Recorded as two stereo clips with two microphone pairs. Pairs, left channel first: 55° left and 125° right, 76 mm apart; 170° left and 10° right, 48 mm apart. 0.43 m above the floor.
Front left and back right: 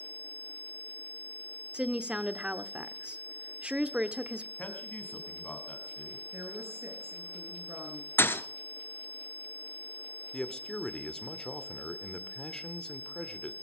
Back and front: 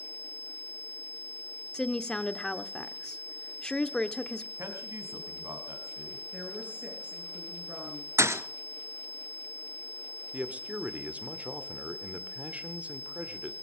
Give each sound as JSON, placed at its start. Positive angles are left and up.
{"t": 1.7, "sound": "a woman speaking", "azimuth_deg": -165, "distance_m": 0.7}
{"t": 4.6, "sound": "a man speaking", "azimuth_deg": -10, "distance_m": 3.5}
{"t": 6.3, "sound": "a woman speaking", "azimuth_deg": -70, "distance_m": 8.0}
{"t": 8.2, "sound": "a thud", "azimuth_deg": -5, "distance_m": 1.0}
{"t": 10.3, "sound": "a man speaking", "azimuth_deg": -20, "distance_m": 1.5}